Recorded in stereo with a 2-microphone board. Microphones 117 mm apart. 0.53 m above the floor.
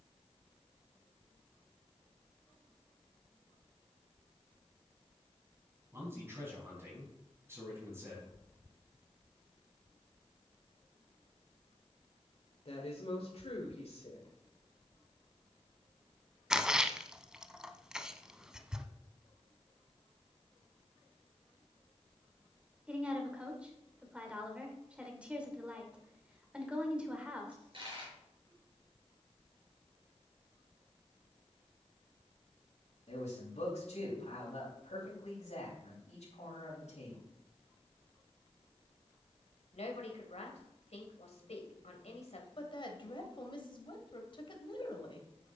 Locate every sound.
5.9 s a man speaking: 20° right (ahead or behind), 4.5 m
12.7 s a woman speaking: 60° left (ahead or behind), 1.8 m
16.5 s a splash: 5° right (ahead or behind), 0.7 m
22.9 s a woman speaking: 10° right (ahead or behind), 2 m
27.5 s a dropped coin: 50° right (ahead or behind), 4.5 m
33.1 s a man speaking: 70° left (ahead or behind), 4.5 m
39.7 s a woman speaking: 70° left (ahead or behind), 2.5 m
42.6 s a woman speaking: 45° left (ahead or behind), 2 m